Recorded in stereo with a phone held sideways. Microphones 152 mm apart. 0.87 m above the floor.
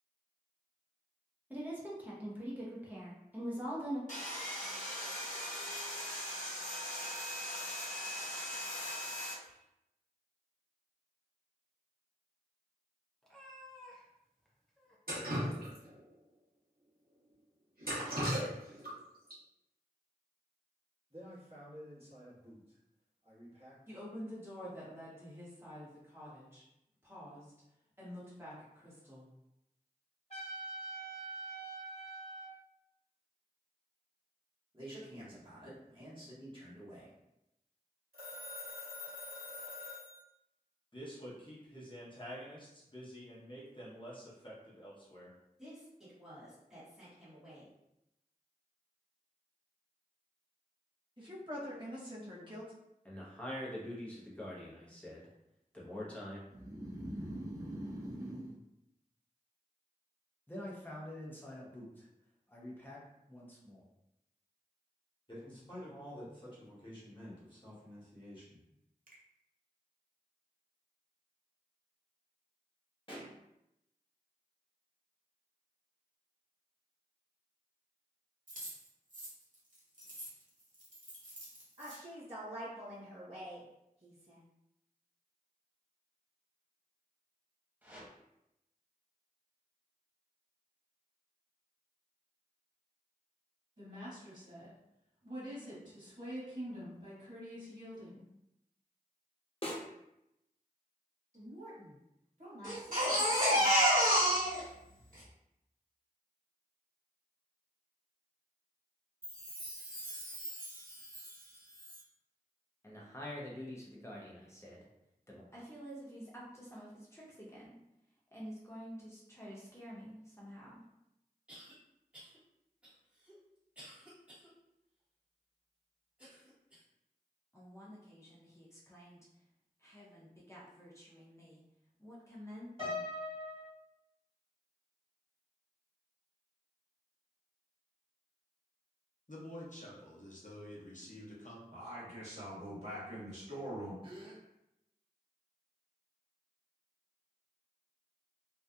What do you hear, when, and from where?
1.5 s a woman speaking: 15° right (ahead or behind), 0.7 m
4.1 s sawing: 55° left (ahead or behind), 0.7 m
9.4 s whispering: 20° left (ahead or behind), 0.6 m
13.2 s a cat meowing: 5° left (ahead or behind), 0.5 m
15.1 s dripping: 75° right (ahead or behind), 0.8 m
21.1 s a man speaking: 40° right (ahead or behind), 1.1 m
23.9 s a woman speaking: 15° right (ahead or behind), 1.2 m
30.3 s a trumpet: 45° left (ahead or behind), 0.8 m
34.7 s a man speaking: 35° right (ahead or behind), 1.1 m
38.1 s a phone ringing: 70° right (ahead or behind), 1.0 m
40.9 s a man speaking: 35° left (ahead or behind), 0.7 m
45.6 s a woman speaking: 5° right (ahead or behind), 1.1 m
51.2 s a woman speaking: 30° right (ahead or behind), 0.8 m
53.0 s a man speaking: 10° left (ahead or behind), 0.7 m
56.5 s snoring: 25° right (ahead or behind), 0.6 m
60.5 s a man speaking: 10° left (ahead or behind), 0.5 m
65.3 s a man speaking: 30° left (ahead or behind), 1.1 m
69.1 s a finger snap: 65° right (ahead or behind), 0.5 m
73.1 s a pop: 35° left (ahead or behind), 0.7 m
78.5 s keys jangling: 55° right (ahead or behind), 0.8 m
81.8 s a woman speaking: 40° right (ahead or behind), 1.1 m
87.8 s a whoosh: 10° right (ahead or behind), 0.6 m
93.8 s a woman speaking: 50° right (ahead or behind), 1.6 m
99.6 s a snare drum: 40° left (ahead or behind), 0.6 m
101.3 s a woman speaking: 50° right (ahead or behind), 1.4 m
102.6 s a baby crying: 65° right (ahead or behind), 1.3 m
109.2 s a chime: 70° right (ahead or behind), 0.7 m
112.8 s a man speaking: 15° left (ahead or behind), 0.6 m
115.5 s a woman speaking: 20° left (ahead or behind), 0.6 m
121.5 s a cough: 10° right (ahead or behind), 1.4 m
127.5 s a woman speaking: 20° left (ahead or behind), 0.6 m
132.8 s a piano: 40° right (ahead or behind), 1.6 m
139.3 s a man speaking: 55° left (ahead or behind), 0.6 m
141.7 s a man speaking: 45° right (ahead or behind), 1.3 m
144.0 s a gasp: 35° right (ahead or behind), 0.5 m